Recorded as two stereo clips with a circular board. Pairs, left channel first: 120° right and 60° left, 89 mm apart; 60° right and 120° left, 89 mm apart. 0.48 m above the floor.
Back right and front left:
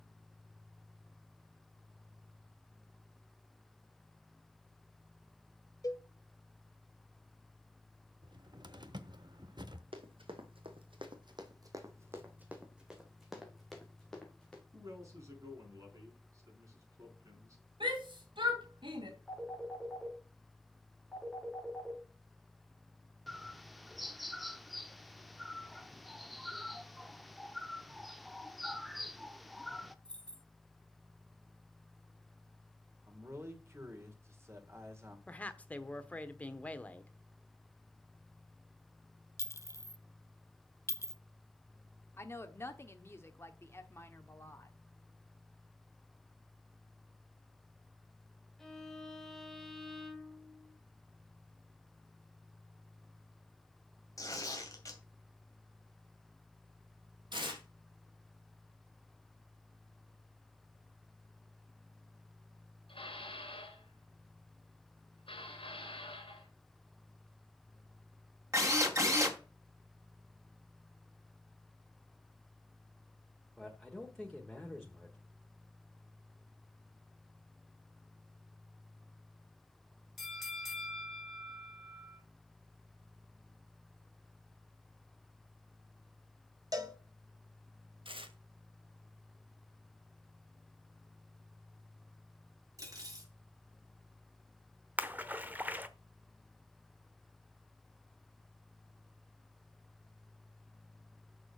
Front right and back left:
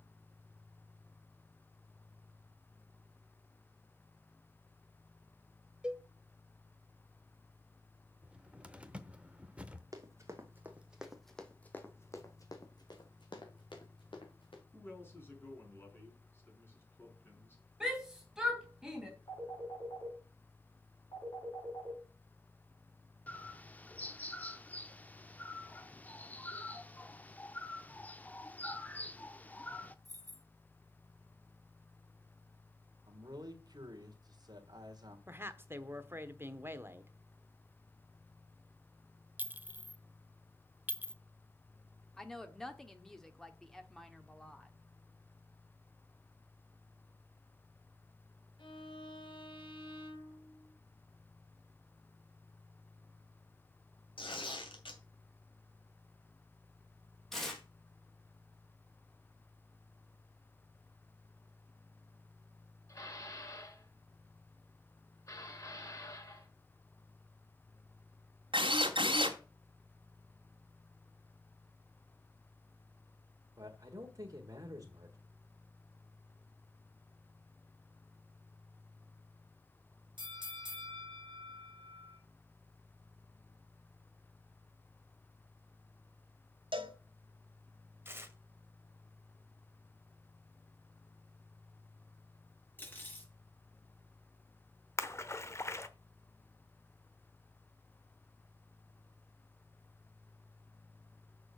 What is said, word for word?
Who else is a-going, Lovey? Said Missus Quilkins. Mister Peanut! I'm really curious to set eyes on... Perhaps they were afraid of being waylaid. I know of nothing in music like the F minor ballade. But I don't think it matters much.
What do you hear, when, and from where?
5.8 s a cowbell: 160° right, 1.0 m
8.2 s a cupboard door: 45° left, 0.9 m
9.9 s running footsteps: 70° left, 2 m; by 14.6 s 40° right, 3.5 m
14.7 s a man speaking: 5° left, 4.5 m
17.8 s a shout: 40° left, 2.5 m
19.3 s a phone ringing: 40° right, 5.5 m
23.3 s a bird: 30° right, 0.7 m
30.1 s keys jangling: 75° left, 0.9 m
33.1 s a man speaking: 110° left, 1.9 m
35.3 s a woman speaking: 170° left, 1.0 m
39.4 s a clink: 175° right, 0.7 m
42.2 s a woman speaking: 140° right, 1.1 m
48.6 s a violin: 35° right, 1.3 m
54.2 s tearing paper: 70° right, 2.5 m
57.3 s tearing paper: 25° left, 3 m
62.9 s dishes clattering: 110° right, 3.5 m
68.5 s a drill: 115° left, 2 m
73.6 s a man speaking: 155° left, 1.3 m
80.2 s a bell: 150° left, 1.9 m
86.7 s a cowbell: 105° left, 1.6 m
88.0 s tearing paper: 55° left, 1.2 m
92.8 s cutlery clinking: 10° left, 4.5 m
95.0 s a splash: 10° right, 0.9 m